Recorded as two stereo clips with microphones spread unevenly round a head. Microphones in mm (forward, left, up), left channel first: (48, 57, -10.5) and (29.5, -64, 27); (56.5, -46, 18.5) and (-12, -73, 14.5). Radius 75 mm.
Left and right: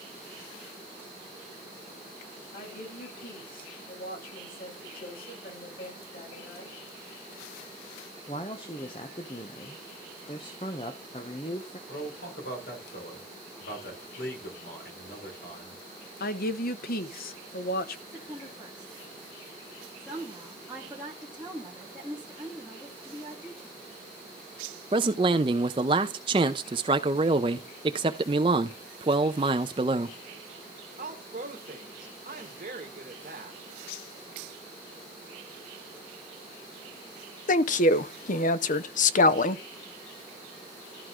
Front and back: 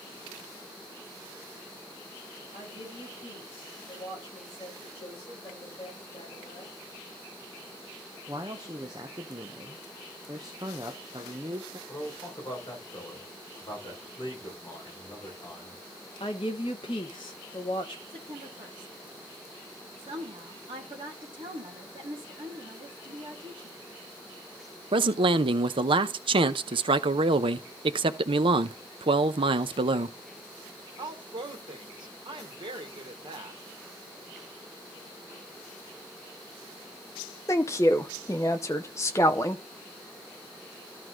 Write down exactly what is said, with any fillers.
I give you peace. The watchman said to Joseph and Rebekah that night. While she was at the deanery, there sprung up a renewed... We'll talk about that, Philip. About that plague of mine another time. I give you peace. The watch... September first. Somehow, I forgot to tell Mother that Mister Underwood is to be our teacher. Pleasant Landing was the last chance to strike a railway, except at Milan, twelve miles below. I'll throw things. I'm very good at that. Thank you, he answered, scowling.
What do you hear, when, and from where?
2.5 s a woman speaking: 70° left, 8.5 m
8.3 s a man speaking: 140° left, 0.8 m
11.9 s a man speaking: 90° left, 4 m
16.2 s a woman speaking: 75° left, 1.0 m
18.1 s a woman speaking: straight behind, 1.9 m
24.9 s a man speaking: 155° right, 0.7 m
31.0 s a woman speaking: 145° right, 1.9 m
37.5 s a woman speaking: 90° left, 0.6 m